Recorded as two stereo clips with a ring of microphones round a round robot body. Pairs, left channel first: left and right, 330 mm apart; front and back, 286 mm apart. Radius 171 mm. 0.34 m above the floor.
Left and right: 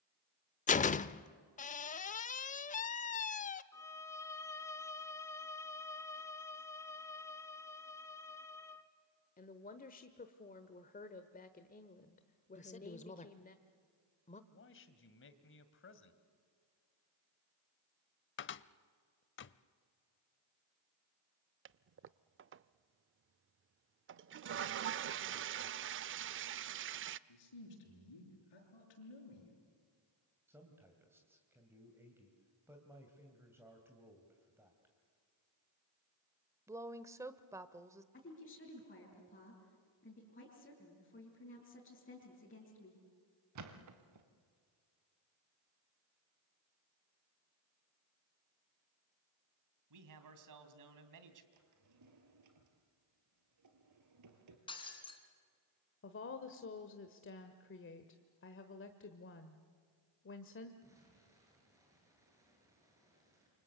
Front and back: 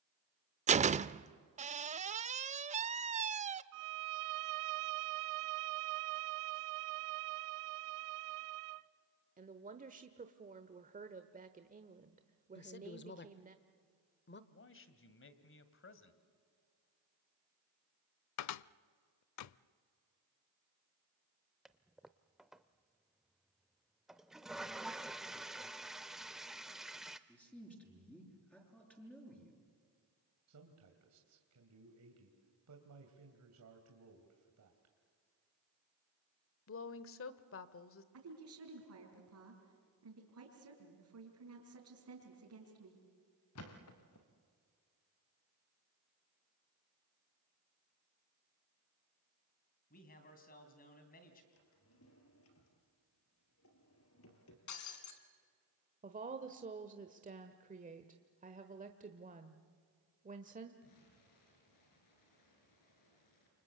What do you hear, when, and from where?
0.7 s a door slam: 135° left, 0.5 m
3.7 s a violin: 170° left, 0.6 m
9.4 s a woman speaking: 135° left, 1.1 m
12.6 s a man speaking: 30° left, 1.2 m
14.5 s a man speaking: 40° left, 2.0 m
18.4 s a cupboard door: 35° left, 0.5 m
21.6 s a toilet flushing: 95° right, 0.5 m
27.3 s a man speaking: 85° left, 6.5 m
30.5 s a man speaking: 170° right, 2.5 m
36.7 s a woman speaking: 10° right, 1.1 m
38.1 s a woman speaking: 155° left, 4.5 m
43.5 s a thud: 50° right, 3 m
49.9 s a man speaking: 65° right, 2.5 m
51.5 s a drawer: 50° right, 3 m
54.7 s breaking glass: 15° left, 2.5 m
56.0 s a woman speaking: 125° left, 1.3 m
60.8 s an explosion: 10° right, 7 m